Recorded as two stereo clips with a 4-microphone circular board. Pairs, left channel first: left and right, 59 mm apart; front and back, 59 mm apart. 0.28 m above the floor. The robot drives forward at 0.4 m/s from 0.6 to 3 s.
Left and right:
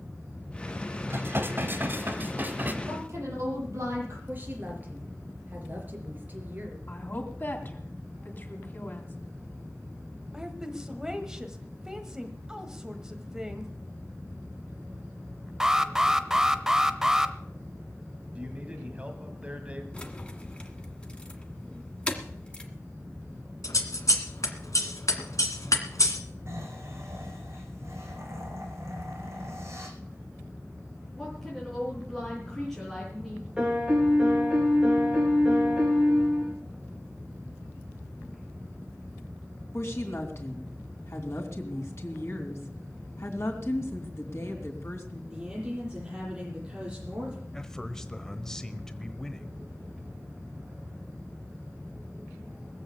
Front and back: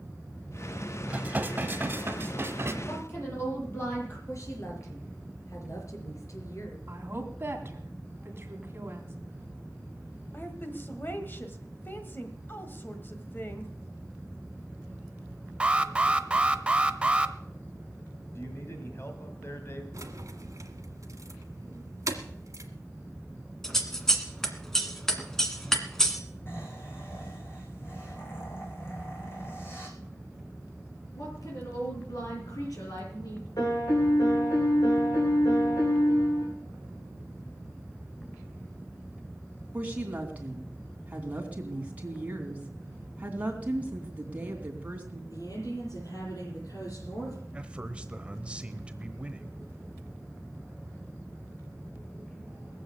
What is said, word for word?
What can an old blind couple, she loved him, had loved him these two years? I hope better, Petruchio answered. I have been so anxious, fancying all sorts of things. Do you need any help up there, David? What can an old blind creature like me? For she loved him, had loved him these two years, had loved him since the day of their first meeting. The Indians inhabiting the coast north. At first, the Huns seemed to be winning.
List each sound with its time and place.
1.1 s dishes clattering: 115° right, 1.3 m; by 2.7 s 140° right, 1.6 m
2.8 s a woman speaking: 50° right, 8 m
4.3 s a woman speaking: 30° right, 4.5 m
6.9 s a woman speaking: 135° left, 2.5 m
10.3 s a woman speaking: 15° right, 1.5 m
15.6 s an alarm: 155° right, 0.7 m
18.4 s a man speaking: 30° right, 1.7 m
19.9 s keys jangling: 155° left, 1.7 m
23.6 s scissors: 85° left, 1.6 m
26.5 s snoring: 50° right, 3 m
31.1 s a woman speaking: straight ahead, 4 m
33.6 s a piano: 15° right, 5 m
39.7 s a woman speaking: 120° left, 3 m
45.3 s a woman speaking: 20° right, 7 m
47.5 s a man speaking: 155° left, 1.0 m